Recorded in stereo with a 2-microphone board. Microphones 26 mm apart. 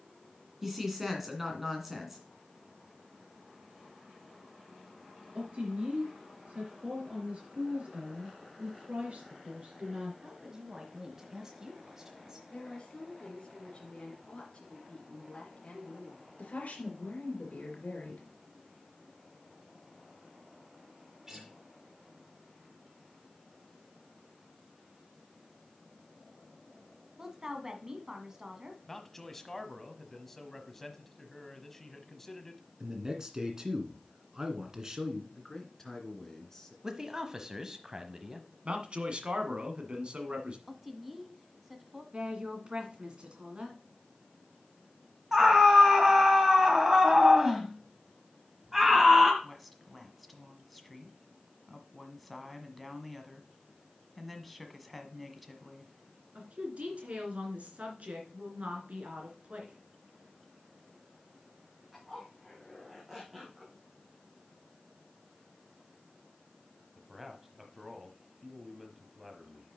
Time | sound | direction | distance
0.6 | a woman speaking | 10° right (ahead or behind) | 2 m
5.3 | a woman speaking | 60° right (ahead or behind) | 4 m
10.2 | a woman speaking | 20° right (ahead or behind) | 1.2 m
12.5 | a woman speaking | 35° left (ahead or behind) | 2.5 m
16.4 | a woman speaking | 65° left (ahead or behind) | 3 m
21.3 | a guitar | 25° right (ahead or behind) | 4 m
27.2 | a woman speaking | 25° right (ahead or behind) | 1.7 m
28.9 | a man speaking | 10° left (ahead or behind) | 1.1 m
32.8 | a man speaking | 25° right (ahead or behind) | 1.9 m
35.3 | a man speaking | 20° left (ahead or behind) | 2 m
36.8 | a man speaking | 20° right (ahead or behind) | 1.0 m
38.6 | a man speaking | 45° right (ahead or behind) | 1.5 m
40.7 | a woman speaking | 5° right (ahead or behind) | 1.4 m
42.1 | a woman speaking | 40° right (ahead or behind) | 2 m
45.3 | a scream | 20° right (ahead or behind) | 1.2 m
49.4 | a woman speaking | centre (ahead or behind) | 1.4 m
56.4 | a woman speaking | 60° right (ahead or behind) | 3 m
61.9 | a zipper | 5° right (ahead or behind) | 3 m
67.0 | a man speaking | 5° right (ahead or behind) | 1.2 m